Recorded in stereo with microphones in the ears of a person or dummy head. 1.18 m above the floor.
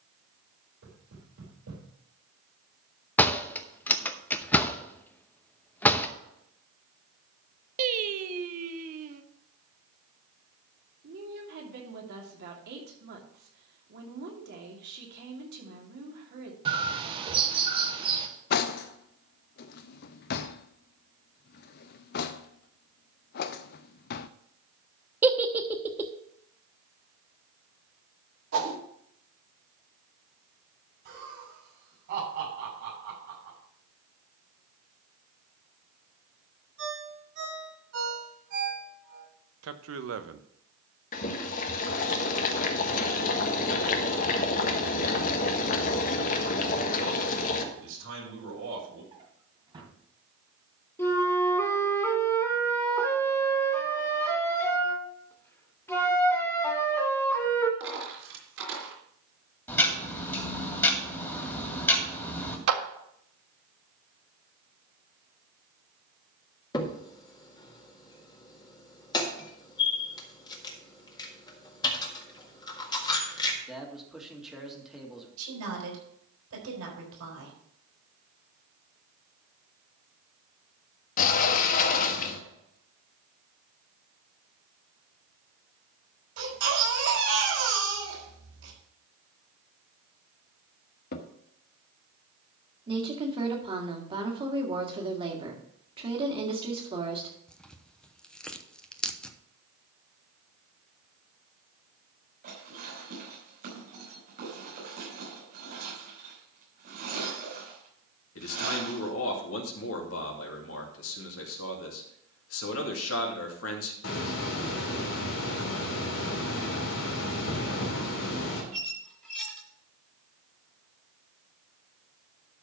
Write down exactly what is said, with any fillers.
Miriam had been with us about eight months when one day she came into my room hurriedly. Chapter eleven. It's time we were off. Dad was pushing chairs and tables. She nodded, but did not reply. Nature conferred upon them bountiful rewards for their labor. Trade and industries flourished. It is time we were off once more, Bob, I remarked as soon as I saw this. So another shot at our friends.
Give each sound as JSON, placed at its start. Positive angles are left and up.
{"t": 0.8, "sound": "knocking", "side_deg": -85, "distance_m": 3.5}
{"t": 3.2, "sound": "a door slam", "side_deg": 10, "distance_m": 0.7}
{"t": 7.8, "sound": "singing", "side_deg": -45, "distance_m": 0.8}
{"t": 11.0, "sound": "a woman speaking", "side_deg": -60, "distance_m": 2.5}
{"t": 16.6, "sound": "a bird", "side_deg": -30, "distance_m": 0.7}
{"t": 18.5, "sound": "cutlery clinking", "side_deg": 50, "distance_m": 0.5}
{"t": 25.2, "sound": "a giggle", "side_deg": -10, "distance_m": 0.8}
{"t": 28.5, "sound": "a whoosh", "side_deg": -70, "distance_m": 1.9}
{"t": 31.1, "sound": "laughter", "side_deg": -55, "distance_m": 6.0}
{"t": 36.8, "sound": "a ringtone", "side_deg": -85, "distance_m": 5.0}
{"t": 39.6, "sound": "a man speaking", "side_deg": -75, "distance_m": 1.0}
{"t": 41.1, "sound": "boiling", "side_deg": 45, "distance_m": 1.4}
{"t": 47.8, "sound": "a man speaking", "side_deg": -80, "distance_m": 5.0}
{"t": 49.1, "sound": "a drawer", "side_deg": -30, "distance_m": 1.7}
{"t": 51.0, "sound": "a flute", "side_deg": 15, "distance_m": 1.9}
{"t": 57.8, "sound": "a dropped coin", "side_deg": -75, "distance_m": 4.0}
{"t": 59.7, "sound": "ticking", "side_deg": 15, "distance_m": 2.5}
{"t": 62.7, "sound": "a clap", "side_deg": -80, "distance_m": 1.6}
{"t": 66.7, "sound": "a crack", "side_deg": 20, "distance_m": 1.7}
{"t": 73.7, "sound": "a man speaking", "side_deg": 0, "distance_m": 2.0}
{"t": 75.4, "sound": "a woman speaking", "side_deg": -85, "distance_m": 5.0}
{"t": 81.2, "sound": "a sliding door", "side_deg": 45, "distance_m": 1.0}
{"t": 86.4, "sound": "a baby crying", "side_deg": -85, "distance_m": 5.5}
{"t": 91.1, "sound": "a crack", "side_deg": 55, "distance_m": 1.2}
{"t": 92.9, "sound": "a woman speaking", "side_deg": -30, "distance_m": 2.0}
{"t": 97.5, "sound": "tearing paper", "side_deg": 5, "distance_m": 0.9}
{"t": 102.4, "sound": "dishes clattering", "side_deg": -50, "distance_m": 5.0}
{"t": 108.3, "sound": "a man speaking", "side_deg": 75, "distance_m": 2.5}
{"t": 114.0, "sound": "a hiss", "side_deg": 85, "distance_m": 3.0}
{"t": 118.7, "sound": "a squeak", "side_deg": 0, "distance_m": 1.9}